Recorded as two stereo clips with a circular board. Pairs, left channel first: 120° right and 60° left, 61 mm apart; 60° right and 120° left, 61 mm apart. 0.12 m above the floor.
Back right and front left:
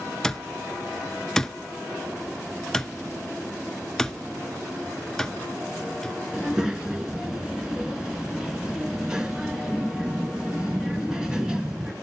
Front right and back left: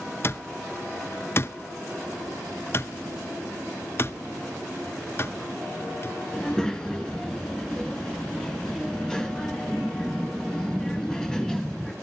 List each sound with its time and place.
0.2 s an alarm clock: 45° right, 0.5 m
6.3 s a child speaking: 5° right, 1.0 m